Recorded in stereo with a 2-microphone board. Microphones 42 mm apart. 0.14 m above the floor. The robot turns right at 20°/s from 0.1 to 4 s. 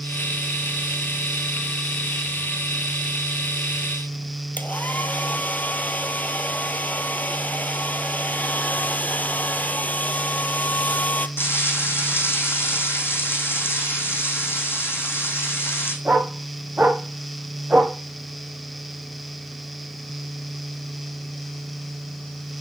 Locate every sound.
4.6 s a hair dryer: 45° left (ahead or behind), 0.6 m
11.4 s frying: 60° left (ahead or behind), 2.5 m
16.1 s a dog barking: 40° right (ahead or behind), 2.5 m